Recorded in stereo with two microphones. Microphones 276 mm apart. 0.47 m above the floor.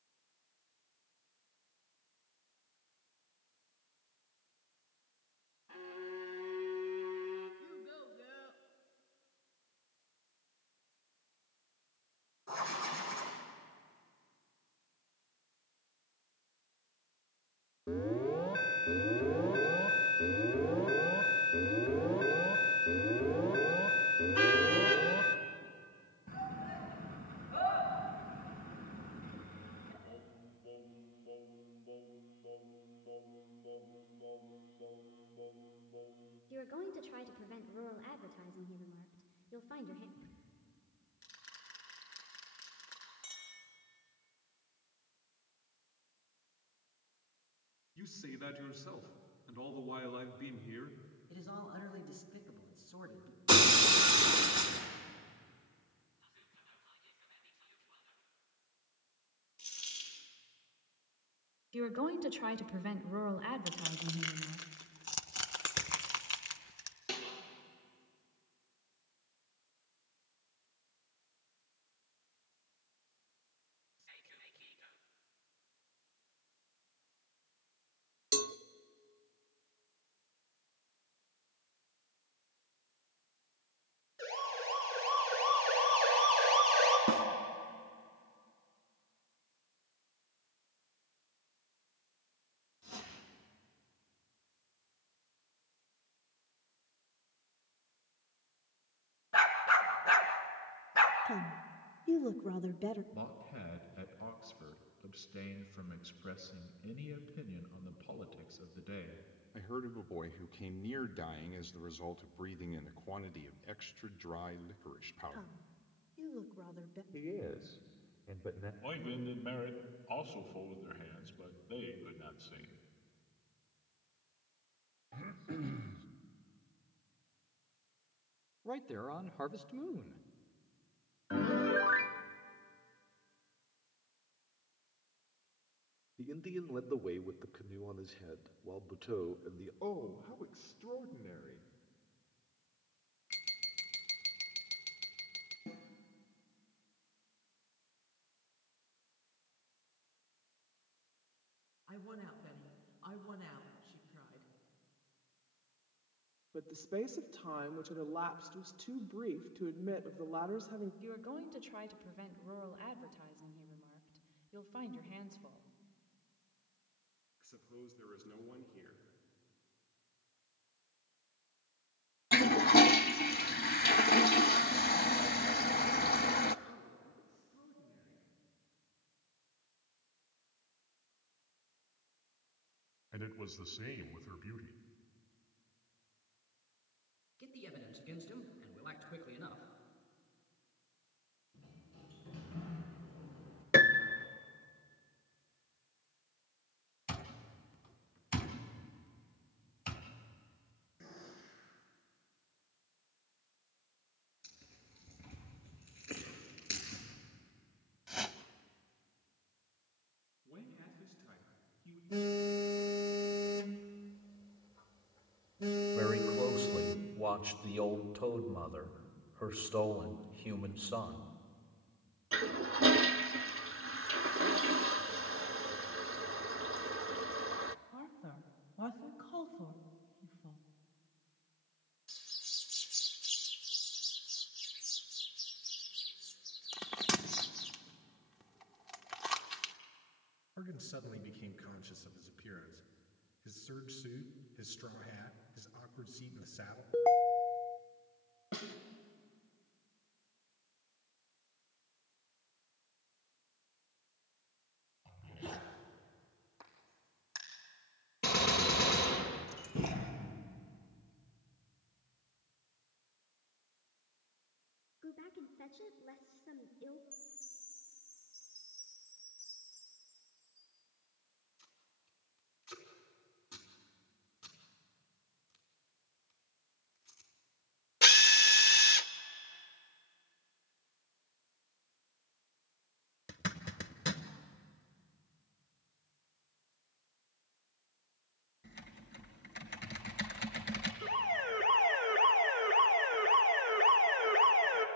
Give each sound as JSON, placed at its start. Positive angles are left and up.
{"t": 5.7, "sound": "a violin", "side_deg": 75, "distance_m": 3.5}
{"t": 7.6, "sound": "a child speaking", "side_deg": 40, "distance_m": 3.0}
{"t": 12.5, "sound": "writing", "side_deg": 70, "distance_m": 6.5}
{"t": 17.9, "sound": "an alarm", "side_deg": 15, "distance_m": 3.0}
{"t": 24.4, "sound": "a car horn", "side_deg": 65, "distance_m": 3.0}
{"t": 26.3, "sound": "a shout", "side_deg": 30, "distance_m": 5.0}
{"t": 30.0, "sound": "singing", "side_deg": 60, "distance_m": 2.5}
{"t": 36.5, "sound": "a woman speaking", "side_deg": 45, "distance_m": 1.8}
{"t": 40.2, "sound": "ticking", "side_deg": 60, "distance_m": 6.0}
{"t": 43.2, "sound": "a clink", "side_deg": 70, "distance_m": 8.5}
{"t": 48.0, "sound": "a man speaking", "side_deg": 60, "distance_m": 2.5}
{"t": 51.3, "sound": "a man speaking", "side_deg": 65, "distance_m": 3.5}
{"t": 53.5, "sound": "breaking glass", "side_deg": -15, "distance_m": 1.8}
{"t": 56.2, "sound": "whispering", "side_deg": 75, "distance_m": 3.5}
{"t": 59.6, "sound": "a dropped coin", "side_deg": 55, "distance_m": 4.5}
{"t": 61.7, "sound": "a woman speaking", "side_deg": -45, "distance_m": 1.5}
{"t": 63.7, "sound": "crushing", "side_deg": 60, "distance_m": 1.2}
{"t": 67.1, "sound": "a snare drum", "side_deg": 60, "distance_m": 6.5}
{"t": 74.0, "sound": "whispering", "side_deg": -35, "distance_m": 1.6}
{"t": 78.3, "sound": "a cowbell", "side_deg": -65, "distance_m": 0.6}
{"t": 84.2, "sound": "a siren", "side_deg": 50, "distance_m": 6.5}
{"t": 87.1, "sound": "a snare drum", "side_deg": -75, "distance_m": 0.6}
{"t": 92.8, "sound": "a whoosh", "side_deg": 85, "distance_m": 5.5}
{"t": 99.3, "sound": "a dog barking", "side_deg": 90, "distance_m": 2.0}
{"t": 101.2, "sound": "a woman speaking", "side_deg": 25, "distance_m": 0.9}
{"t": 103.1, "sound": "a man speaking", "side_deg": 65, "distance_m": 2.0}
{"t": 109.5, "sound": "a man speaking", "side_deg": 20, "distance_m": 0.8}
{"t": 115.3, "sound": "a woman speaking", "side_deg": 0, "distance_m": 1.8}
{"t": 117.1, "sound": "a man speaking", "side_deg": 10, "distance_m": 1.4}
{"t": 118.8, "sound": "a man speaking", "side_deg": 25, "distance_m": 3.0}
{"t": 125.1, "sound": "throat clearing", "side_deg": -35, "distance_m": 1.0}
{"t": 128.7, "sound": "a man speaking", "side_deg": 0, "distance_m": 0.7}
{"t": 131.3, "sound": "a piano", "side_deg": 50, "distance_m": 1.3}
{"t": 136.2, "sound": "a man speaking", "side_deg": -5, "distance_m": 0.9}
{"t": 139.8, "sound": "a man speaking", "side_deg": 20, "distance_m": 1.2}
{"t": 143.3, "sound": "tapping", "side_deg": 75, "distance_m": 1.4}
{"t": 145.7, "sound": "a snare drum", "side_deg": 35, "distance_m": 6.5}
{"t": 151.9, "sound": "a woman speaking", "side_deg": 65, "distance_m": 4.5}
{"t": 156.5, "sound": "a woman speaking", "side_deg": -20, "distance_m": 1.0}
{"t": 161.0, "sound": "a woman speaking", "side_deg": -30, "distance_m": 1.6}
{"t": 167.4, "sound": "a man speaking", "side_deg": 75, "distance_m": 5.0}
{"t": 172.3, "sound": "a toilet flushing", "side_deg": 35, "distance_m": 0.6}
{"t": 176.7, "sound": "a man speaking", "side_deg": 45, "distance_m": 5.0}
{"t": 183.1, "sound": "a man speaking", "side_deg": 15, "distance_m": 1.8}
{"t": 187.4, "sound": "a man speaking", "side_deg": 40, "distance_m": 3.5}
{"t": 191.5, "sound": "a sliding door", "side_deg": 60, "distance_m": 4.5}
{"t": 193.7, "sound": "a piano", "side_deg": 35, "distance_m": 1.0}
{"t": 197.1, "sound": "an alarm clock", "side_deg": 35, "distance_m": 2.5}
{"t": 201.0, "sound": "a gunshot", "side_deg": 35, "distance_m": 7.5}
{"t": 204.4, "sound": "tearing paper", "side_deg": 75, "distance_m": 6.5}
{"t": 208.1, "sound": "a whoosh", "side_deg": 0, "distance_m": 0.9}
{"t": 210.4, "sound": "a man speaking", "side_deg": 80, "distance_m": 7.5}
{"t": 212.1, "sound": "a phone buzzing", "side_deg": 15, "distance_m": 1.5}
{"t": 215.9, "sound": "a man speaking", "side_deg": -5, "distance_m": 2.0}
{"t": 222.3, "sound": "a toilet flushing", "side_deg": -50, "distance_m": 0.6}
{"t": 227.9, "sound": "a woman speaking", "side_deg": 40, "distance_m": 3.0}
{"t": 232.1, "sound": "a bird", "side_deg": 0, "distance_m": 1.7}
{"t": 236.7, "sound": "a bell", "side_deg": 0, "distance_m": 1.2}
{"t": 240.6, "sound": "a man speaking", "side_deg": 50, "distance_m": 2.5}
{"t": 246.9, "sound": "a ringtone", "side_deg": 10, "distance_m": 0.5}
{"t": 248.5, "sound": "a snare drum", "side_deg": 50, "distance_m": 2.5}
{"t": 255.1, "sound": "a zipper", "side_deg": 25, "distance_m": 4.0}
{"t": 256.6, "sound": "a crack", "side_deg": 75, "distance_m": 6.0}
{"t": 258.2, "sound": "a gunshot", "side_deg": 35, "distance_m": 3.0}
{"t": 259.8, "sound": "a door slam", "side_deg": 75, "distance_m": 7.5}
{"t": 265.0, "sound": "a woman speaking", "side_deg": 45, "distance_m": 1.2}
{"t": 267.1, "sound": "a chime", "side_deg": 85, "distance_m": 6.0}
{"t": 271.6, "sound": "tape being pulled", "side_deg": 55, "distance_m": 5.0}
{"t": 278.0, "sound": "a drill", "side_deg": 35, "distance_m": 0.5}
{"t": 283.3, "sound": "a zipper", "side_deg": 40, "distance_m": 1.3}
{"t": 288.6, "sound": "typing on a keyboard", "side_deg": 40, "distance_m": 2.5}
{"t": 291.0, "sound": "an alarm", "side_deg": 55, "distance_m": 2.0}